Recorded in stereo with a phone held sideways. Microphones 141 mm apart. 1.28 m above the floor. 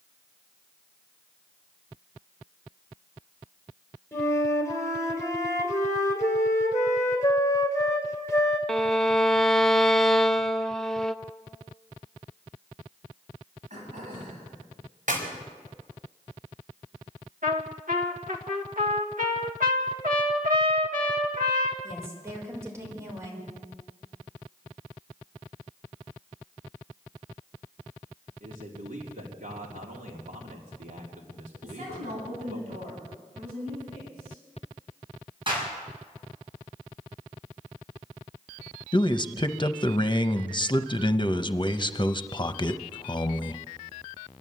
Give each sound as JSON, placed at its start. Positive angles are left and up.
{"t": 4.1, "sound": "a flute", "side_deg": 20, "distance_m": 3.0}
{"t": 8.7, "sound": "a violin", "side_deg": 5, "distance_m": 0.6}
{"t": 13.7, "sound": "throat clearing", "side_deg": -55, "distance_m": 9.0}
{"t": 15.1, "sound": "a clap", "side_deg": -65, "distance_m": 5.0}
{"t": 17.4, "sound": "a trumpet", "side_deg": -75, "distance_m": 1.9}
{"t": 21.8, "sound": "a woman speaking", "side_deg": -20, "distance_m": 5.5}
{"t": 28.4, "sound": "a man speaking", "side_deg": -75, "distance_m": 2.5}
{"t": 31.6, "sound": "a woman speaking", "side_deg": -50, "distance_m": 9.5}
{"t": 35.5, "sound": "a clap", "side_deg": -35, "distance_m": 7.5}
{"t": 38.9, "sound": "a man speaking", "side_deg": 35, "distance_m": 0.8}